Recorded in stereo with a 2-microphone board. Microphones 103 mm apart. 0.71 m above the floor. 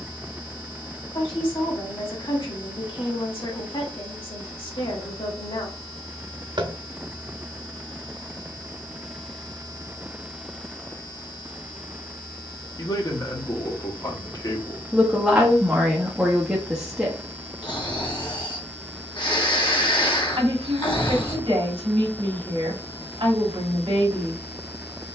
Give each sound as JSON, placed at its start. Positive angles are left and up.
{"t": 1.1, "sound": "a woman speaking", "side_deg": 60, "distance_m": 2.5}
{"t": 6.6, "sound": "tapping", "side_deg": -50, "distance_m": 0.6}
{"t": 12.8, "sound": "a man speaking", "side_deg": 35, "distance_m": 1.2}
{"t": 14.9, "sound": "a woman speaking", "side_deg": -10, "distance_m": 0.9}
{"t": 17.6, "sound": "snoring", "side_deg": 50, "distance_m": 1.4}
{"t": 20.4, "sound": "a woman speaking", "side_deg": -60, "distance_m": 1.8}